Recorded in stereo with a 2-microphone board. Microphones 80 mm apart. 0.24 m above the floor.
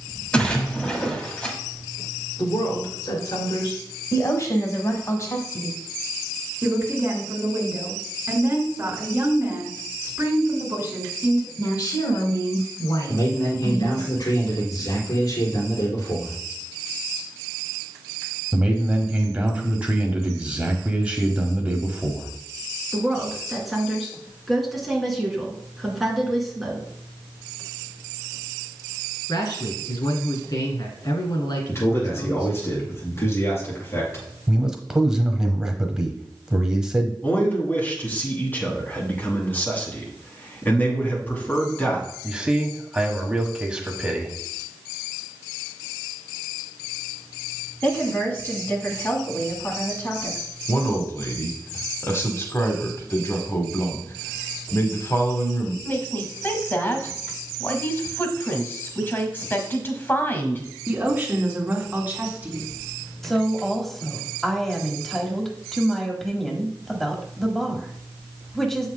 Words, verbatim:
The world, said Saunders. The ocean is a rough Alcesti. He looked again from the window, and then saw a young man spring from the bushes into... Now Shiro means white. The maiden then came down from the tree and did exactly as she had done the day before. The maiden then came down from the tree and did exactly as she had done the day before. The world, said Saunders, goes the same as usual, confoundedly slow. Rashleigh is one who is fain that everyone like him. He told it as he always did, with enthusiastic effect. We must close in on him rapidly, for he has said... Only their wish to see each other had become a necessity, and they would have preferred death. You see, I have a real case for pity. They conversed and differed helpfully upon other topics. One old lady, a subscriber to the Drapeau Blanc, made the following remark. Makes me think that, why these footprints, which I expected to find? The ocean is a rough Alcesti. So also, I am entitled to my opinion about the bar, which is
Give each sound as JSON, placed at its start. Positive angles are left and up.
{"t": 0.3, "sound": "a splash", "side_deg": 15, "distance_m": 1.6}
{"t": 2.4, "sound": "a woman speaking", "side_deg": 65, "distance_m": 3.0}
{"t": 4.1, "sound": "a woman speaking", "side_deg": 40, "distance_m": 1.5}
{"t": 6.6, "sound": "a woman speaking", "side_deg": -35, "distance_m": 2.5}
{"t": 11.6, "sound": "a woman speaking", "side_deg": 60, "distance_m": 2.5}
{"t": 13.1, "sound": "a man speaking", "side_deg": 60, "distance_m": 4.0}
{"t": 18.5, "sound": "a man speaking", "side_deg": -15, "distance_m": 0.9}
{"t": 22.9, "sound": "a woman speaking", "side_deg": 0, "distance_m": 2.5}
{"t": 29.3, "sound": "a man speaking", "side_deg": 60, "distance_m": 3.0}
{"t": 31.7, "sound": "a man speaking", "side_deg": 35, "distance_m": 4.0}
{"t": 34.5, "sound": "a man speaking", "side_deg": -10, "distance_m": 1.0}
{"t": 37.2, "sound": "a man speaking", "side_deg": 25, "distance_m": 2.0}
{"t": 42.2, "sound": "a man speaking", "side_deg": -15, "distance_m": 1.4}
{"t": 47.8, "sound": "a woman speaking", "side_deg": 25, "distance_m": 2.0}
{"t": 50.7, "sound": "a man speaking", "side_deg": 35, "distance_m": 1.5}
{"t": 55.8, "sound": "a woman speaking", "side_deg": 25, "distance_m": 1.4}
{"t": 60.9, "sound": "a woman speaking", "side_deg": -20, "distance_m": 3.0}
{"t": 63.2, "sound": "a woman speaking", "side_deg": 5, "distance_m": 1.3}